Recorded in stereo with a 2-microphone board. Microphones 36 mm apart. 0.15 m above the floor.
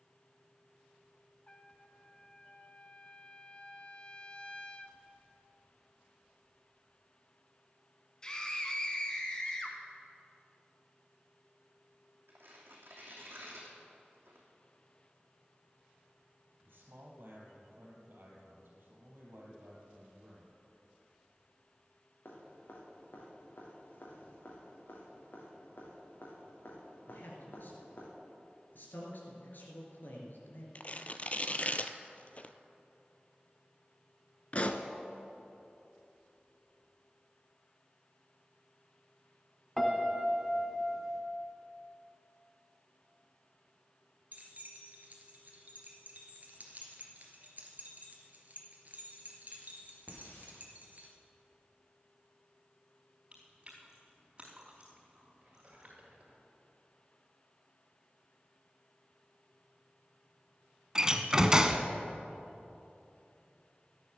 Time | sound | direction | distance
1.5 | a trumpet | 25° left (ahead or behind) | 0.7 m
8.2 | a scream | 20° left (ahead or behind) | 1.6 m
12.3 | tearing paper | 70° right (ahead or behind) | 3 m
16.6 | a man speaking | 70° right (ahead or behind) | 3 m
22.2 | dripping | 75° left (ahead or behind) | 4 m
27.1 | a man speaking | 60° left (ahead or behind) | 3 m
30.8 | tearing paper | 40° left (ahead or behind) | 0.6 m
34.5 | a pop | 35° left (ahead or behind) | 0.8 m
39.8 | a piano | 5° left (ahead or behind) | 1.2 m
44.3 | keys jangling | 45° right (ahead or behind) | 2 m
50.1 | a hiss | 80° left | 5.5 m
53.3 | chewing | 30° right (ahead or behind) | 4 m
55.4 | whispering | 40° right (ahead or behind) | 4 m
61.0 | a door slam | 20° right (ahead or behind) | 0.7 m